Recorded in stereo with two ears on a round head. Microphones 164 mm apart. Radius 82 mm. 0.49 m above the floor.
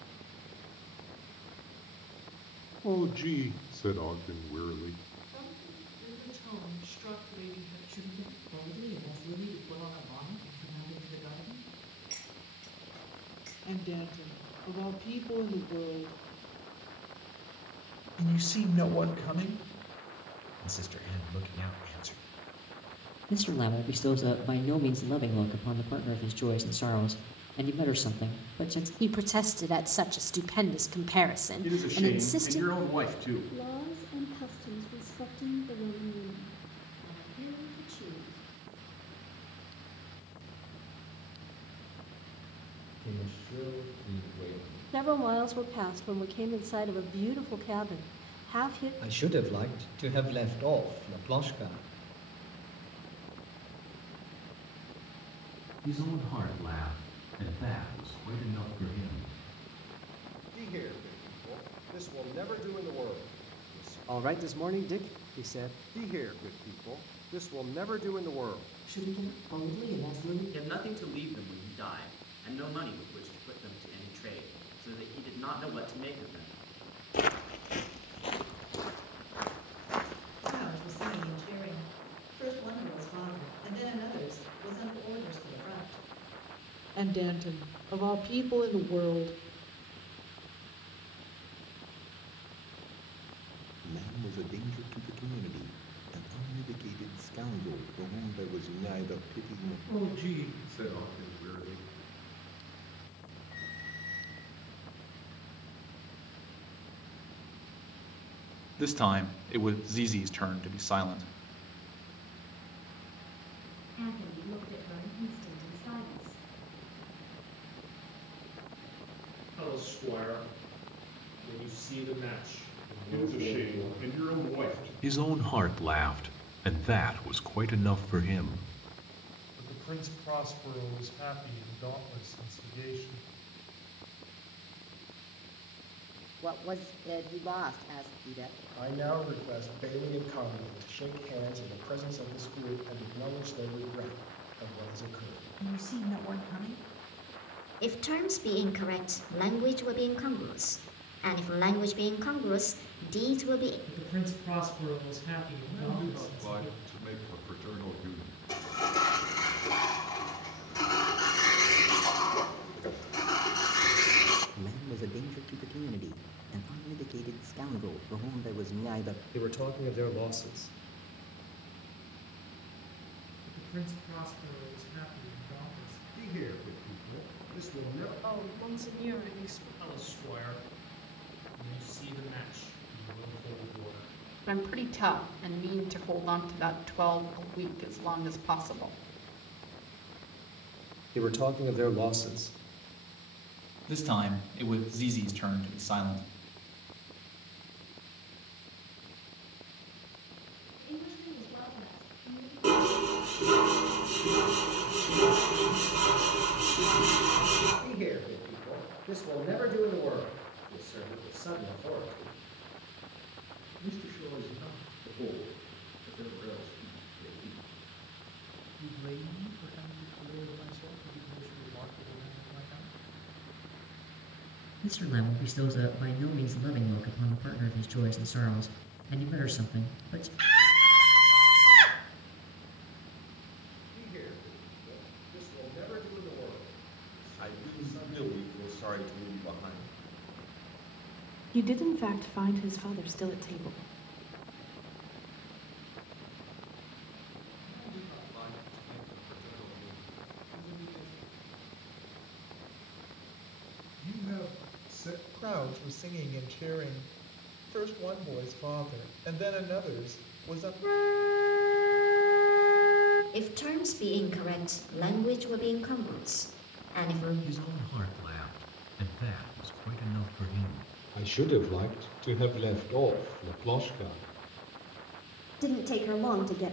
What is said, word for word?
"Oh, gee," said Ogden wearily. Something in her tone struck Lady Hepburn. Shouldn't it be Goldie and ask Lily to put on a bonnet and come out into the garden? And Danton, of all people in the world. "And you see no one coming?" And Sister Anne, looking out, answered. Mister Lambert bestows a by no means loving look upon the partner of his joys and sorrows, and he mutters something, but yet he protested at such a stupendous comparison. It is a shame, and, insisted... and your own wife too. Laws and customs respecting the Roman women, and appearing to choose. Came a shrill, keen wailing. Several miles were passed when we came in sight of a beautiful cabin, half hid. I should have liked to have left off La Ploshka. His own heart laughed, and that was quite enough for him. "See here, good people, this will never do in the world." This... "All right this morning, Dick," he said. "See here, good people, this will never do in the world." Should we get up boldly and ask Lily? He had nothing to leave them when he died, and no money with which to put them to any trade, so that he did not know what to make of them. Crowds were singing and cheering. First one girl's father, and then another's, was under orders for the front. And Danton, of all people in the world. Man was a danger to the community, an unmitigated scoundrel for whom there was neither pity nor... "Oh, gee," said Ogden wearily. This time, it was Zizi's turn to be silent. Anthony looked at her an instant in silence. "Hello, Squire. When you see the match in World War One..." "It's a shame, and your own wife too." His own heart laughed, and that was quite enough for him. "But the Prince Prospero was happy in dauntless instigation." "What was it he lost?" asked Peter. "I now request Bailey and Conway to shake hands in the presence of this group and acknowledge their regret at what has occurred." "And you see no one coming?" "If terms be incorrect, language will be incongruous. And if language be incongruous, deeds will be..." "But the Prince Prospero was happy in dauntless instigation." "Men do not like to make a fraternal union." Man was a danger to the community, an unmitigated scoundrel for whom there was neither... They were talking of their losses. "But the Prince Prospero was happy in dauntless..." "See here, good people, this will never..." "Oh, Monseigneur, an exp..." "Hello, Squire. When you see the match in World Hold Water." "I'm pretty tough and mean to hold on to that twelve a week as long as possible." They were talking of their losses. This time, it was Zizi's turn to be silent. "The Englishman was well dressed. He knew the..." "See here, good people, this will never do in the world," he asserted with sudden authority. "Mister Shaw is not a bore, if ever else he may be." "Do you blame me for having declared myself to be the most remarkable man in my house?" Mister Lambert bestows a by no means loving look upon the partner of his joys and sorrows, and he mutters something, but... "See here, good people, this will never do in the world." "I do really feel sorry to leave you behind." He did in fact find his father still at table. "Men do not like to make a fraternal union. It is a bit difficult." "You have..." Crowds were singing and cheering. First one boy's father, and then another's, was up... "If terms be incorrect, language will be incongruous. And if..." His own heart laughed, and that was quite enough for him. "I should have liked to have left off La Ploshka." "Didn't take her long to get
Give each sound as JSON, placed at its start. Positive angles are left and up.
{"t": 2.8, "sound": "a man speaking", "side_deg": 25, "distance_m": 0.8}
{"t": 5.3, "sound": "a woman speaking", "side_deg": -50, "distance_m": 4.0}
{"t": 7.9, "sound": "a woman speaking", "side_deg": -30, "distance_m": 4.0}
{"t": 12.1, "sound": "cutlery clinking", "side_deg": -45, "distance_m": 5.5}
{"t": 13.7, "sound": "a woman speaking", "side_deg": 35, "distance_m": 1.1}
{"t": 18.2, "sound": "a man speaking", "side_deg": 35, "distance_m": 1.6}
{"t": 23.3, "sound": "a man speaking", "side_deg": 30, "distance_m": 0.8}
{"t": 29.0, "sound": "a woman speaking", "side_deg": -20, "distance_m": 0.7}
{"t": 31.6, "sound": "a man speaking", "side_deg": 20, "distance_m": 3.0}
{"t": 33.5, "sound": "a woman speaking", "side_deg": 25, "distance_m": 0.9}
{"t": 37.0, "sound": "a woman speaking", "side_deg": 0, "distance_m": 6.0}
{"t": 43.0, "sound": "a man speaking", "side_deg": 30, "distance_m": 2.5}
{"t": 44.9, "sound": "a woman speaking", "side_deg": -25, "distance_m": 0.8}
{"t": 49.0, "sound": "a man speaking", "side_deg": -40, "distance_m": 1.7}
{"t": 55.8, "sound": "a man speaking", "side_deg": 0, "distance_m": 5.0}
{"t": 60.5, "sound": "a man speaking", "side_deg": -45, "distance_m": 1.7}
{"t": 64.1, "sound": "a man speaking", "side_deg": -20, "distance_m": 0.7}
{"t": 66.0, "sound": "a man speaking", "side_deg": -15, "distance_m": 0.6}
{"t": 68.9, "sound": "a woman speaking", "side_deg": 25, "distance_m": 4.0}
{"t": 70.5, "sound": "a man speaking", "side_deg": 0, "distance_m": 5.5}
{"t": 77.1, "sound": "footsteps", "side_deg": 50, "distance_m": 0.7}
{"t": 80.4, "sound": "a woman speaking", "side_deg": -40, "distance_m": 6.0}
{"t": 87.0, "sound": "a woman speaking", "side_deg": -25, "distance_m": 1.1}
{"t": 93.8, "sound": "a man speaking", "side_deg": -40, "distance_m": 1.0}
{"t": 99.9, "sound": "a man speaking", "side_deg": -10, "distance_m": 6.0}
{"t": 103.5, "sound": "a squeak", "side_deg": 50, "distance_m": 1.1}
{"t": 108.8, "sound": "a man speaking", "side_deg": -5, "distance_m": 0.8}
{"t": 114.0, "sound": "a woman speaking", "side_deg": -20, "distance_m": 8.0}
{"t": 119.6, "sound": "a man speaking", "side_deg": -20, "distance_m": 7.5}
{"t": 123.1, "sound": "a man speaking", "side_deg": -10, "distance_m": 7.0}
{"t": 125.0, "sound": "a man speaking", "side_deg": 5, "distance_m": 1.0}
{"t": 129.6, "sound": "a man speaking", "side_deg": 30, "distance_m": 2.5}
{"t": 136.4, "sound": "a woman speaking", "side_deg": -20, "distance_m": 0.7}
{"t": 138.8, "sound": "a man speaking", "side_deg": -45, "distance_m": 3.0}
{"t": 145.6, "sound": "a man speaking", "side_deg": 5, "distance_m": 2.5}
{"t": 147.8, "sound": "a woman speaking", "side_deg": 60, "distance_m": 1.2}
{"t": 153.9, "sound": "a man speaking", "side_deg": -45, "distance_m": 6.5}
{"t": 155.7, "sound": "a man speaking", "side_deg": -5, "distance_m": 5.0}
{"t": 158.5, "sound": "a sliding door", "side_deg": 20, "distance_m": 0.7}
{"t": 164.6, "sound": "a man speaking", "side_deg": -15, "distance_m": 0.8}
{"t": 169.3, "sound": "a man speaking", "side_deg": 45, "distance_m": 1.5}
{"t": 173.5, "sound": "a man speaking", "side_deg": -50, "distance_m": 5.5}
{"t": 176.2, "sound": "a man speaking", "side_deg": 55, "distance_m": 4.0}
{"t": 178.2, "sound": "a woman speaking", "side_deg": -55, "distance_m": 2.0}
{"t": 179.8, "sound": "a man speaking", "side_deg": 35, "distance_m": 4.5}
{"t": 184.5, "sound": "a woman speaking", "side_deg": -60, "distance_m": 2.0}
{"t": 191.2, "sound": "a man speaking", "side_deg": -30, "distance_m": 1.5}
{"t": 193.9, "sound": "a man speaking", "side_deg": -40, "distance_m": 3.0}
{"t": 200.8, "sound": "a woman speaking", "side_deg": 60, "distance_m": 4.0}
{"t": 202.6, "sound": "dishes clattering", "side_deg": -45, "distance_m": 4.0}
{"t": 207.8, "sound": "a man speaking", "side_deg": -10, "distance_m": 9.5}
{"t": 213.8, "sound": "a man speaking", "side_deg": -20, "distance_m": 8.0}
{"t": 218.8, "sound": "a man speaking", "side_deg": -20, "distance_m": 3.5}
{"t": 224.8, "sound": "a man speaking", "side_deg": 65, "distance_m": 2.5}
{"t": 230.4, "sound": "a scream", "side_deg": -35, "distance_m": 2.0}
{"t": 233.9, "sound": "a man speaking", "side_deg": 10, "distance_m": 7.0}
{"t": 237.4, "sound": "a man speaking", "side_deg": 30, "distance_m": 3.0}
{"t": 241.5, "sound": "a woman speaking", "side_deg": 10, "distance_m": 1.1}
{"t": 247.6, "sound": "a man speaking", "side_deg": 35, "distance_m": 5.0}
{"t": 254.0, "sound": "a man speaking", "side_deg": -15, "distance_m": 8.0}
{"t": 255.3, "sound": "a woman speaking", "side_deg": -30, "distance_m": 1.6}
{"t": 260.8, "sound": "a flute", "side_deg": 65, "distance_m": 0.7}
{"t": 263.3, "sound": "a woman speaking", "side_deg": 40, "distance_m": 2.5}
{"t": 267.4, "sound": "a man speaking", "side_deg": 60, "distance_m": 2.0}
{"t": 271.1, "sound": "a man speaking", "side_deg": 30, "distance_m": 1.6}
{"t": 275.6, "sound": "a woman speaking", "side_deg": 15, "distance_m": 1.3}